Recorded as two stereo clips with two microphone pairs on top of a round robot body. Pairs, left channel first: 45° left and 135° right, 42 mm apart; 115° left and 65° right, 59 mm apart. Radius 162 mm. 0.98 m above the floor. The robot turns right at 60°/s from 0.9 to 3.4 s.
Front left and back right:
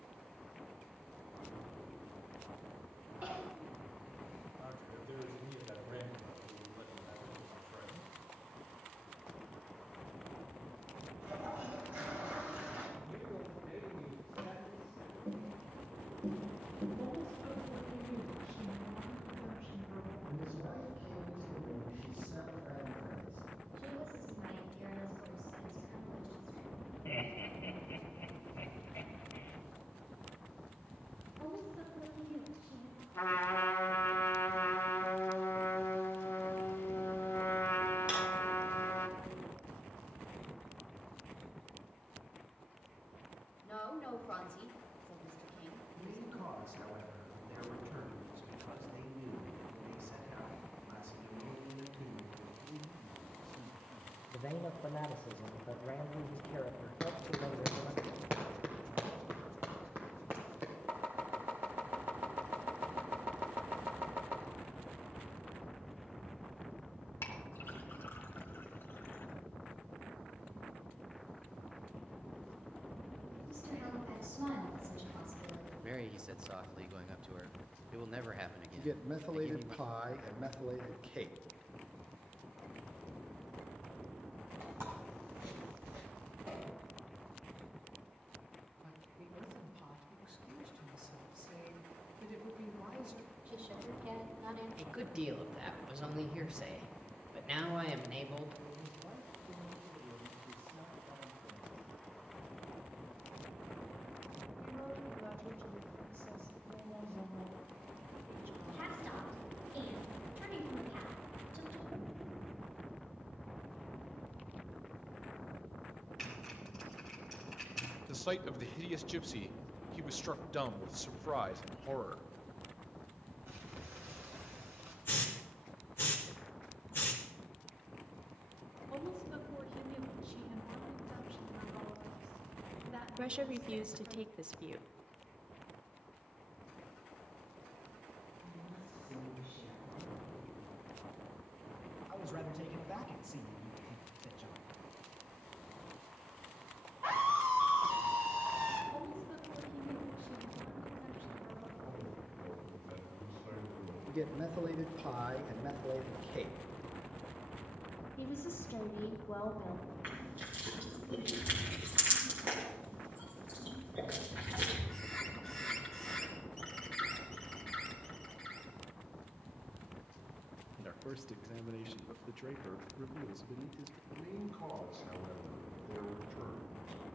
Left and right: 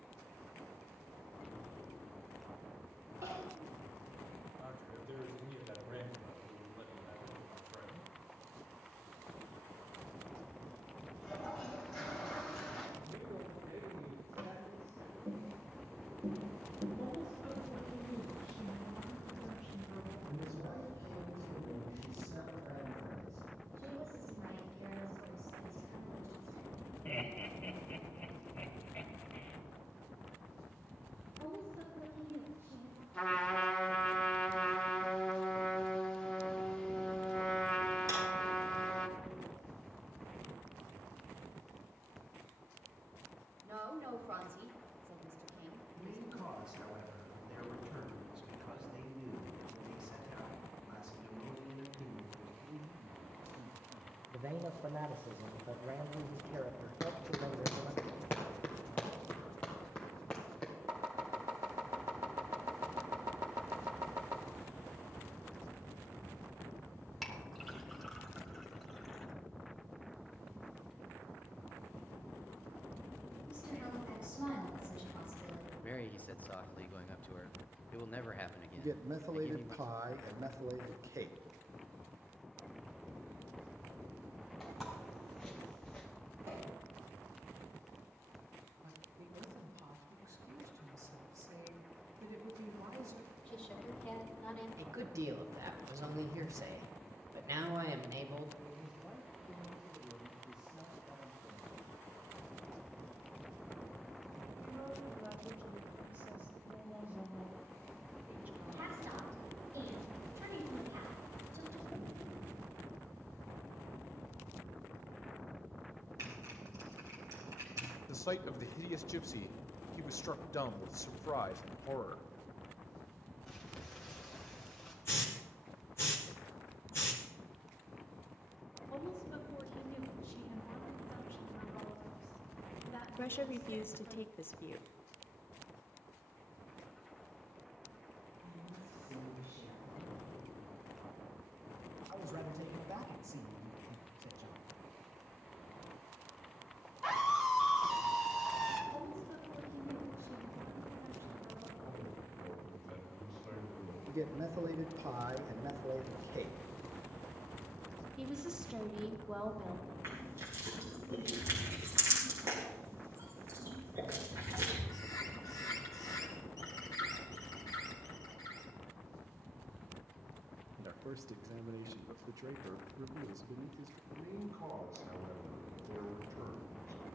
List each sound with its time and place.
3.2 s crying: 100° right, 5 m; by 3.7 s 85° right, 5 m
4.6 s a man speaking: 125° right, 3.5 m
11.2 s a toilet flushing: 165° right, 4.5 m
13.0 s a man speaking: 75° right, 3.5 m
14.4 s tapping: 105° right, 2.5 m
17.0 s a woman speaking: 145° right, 3 m
20.2 s a man speaking: 90° right, 7 m
23.8 s a woman speaking: 90° right, 4.5 m
27.1 s laughter: 60° left, 1.9 m
31.4 s a woman speaking: 95° right, 2.5 m
33.1 s a trumpet: 50° left, 1.4 m
38.1 s a clap: 80° right, 7 m
43.6 s a woman speaking: 25° right, 1.6 m
46.0 s a man speaking: 140° right, 4.5 m
52.6 s a man speaking: 55° right, 1.5 m
54.3 s a man speaking: 15° right, 0.7 m
57.0 s running footsteps: 110° left, 1.0 m; by 60.7 s 165° right, 3 m
60.9 s chopping: 80° right, 0.6 m
67.2 s a clink: 30° left, 1.4 m
73.5 s a woman speaking: 135° right, 6.5 m
75.8 s a man speaking: 160° left, 0.7 m
78.8 s a man speaking: 75° right, 0.8 m
84.6 s footsteps: 150° right, 2 m; by 86.0 s 170° right, 1.6 m
86.5 s a pop: 100° right, 6 m
88.8 s a woman speaking: 70° right, 2 m
93.5 s a woman speaking: straight behind, 3 m
94.8 s a man speaking: 70° right, 1.3 m
98.7 s a man speaking: 140° right, 2.5 m
104.6 s a woman speaking: 125° right, 4 m
108.7 s a woman speaking: 95° right, 4 m
111.9 s knocking: 170° right, 6.5 m
116.2 s typing on a keyboard: 55° right, 2 m
118.1 s a man speaking: 135° left, 0.5 m
123.5 s crumpling: 160° right, 2.5 m
125.0 s a hiss: 65° left, 0.8 m
128.9 s a woman speaking: 165° left, 2.5 m
133.2 s a woman speaking: 160° left, 0.6 m
138.4 s a woman speaking: 115° right, 5.5 m
142.1 s a man speaking: 65° right, 2.0 m
147.0 s a scream: 150° right, 3.5 m
148.9 s a woman speaking: 100° right, 2.5 m
151.8 s a man speaking: 155° right, 5.5 m
154.1 s a man speaking: 80° right, 1.1 m
158.2 s a woman speaking: 15° left, 1.1 m
160.0 s crushing: 95° right, 2.5 m
164.9 s a bird: 125° left, 1.2 m
170.8 s a man speaking: 55° right, 0.7 m
174.1 s a man speaking: 75° right, 4 m